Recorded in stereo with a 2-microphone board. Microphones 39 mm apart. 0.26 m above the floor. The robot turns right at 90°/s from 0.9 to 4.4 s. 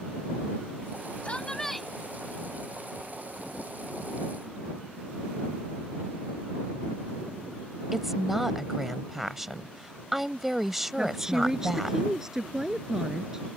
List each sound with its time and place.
1.2 s a woman speaking: 130° left; by 1.9 s 170° right
7.9 s a woman speaking: 5° right (ahead or behind)
11.0 s a woman speaking: 10° right (ahead or behind)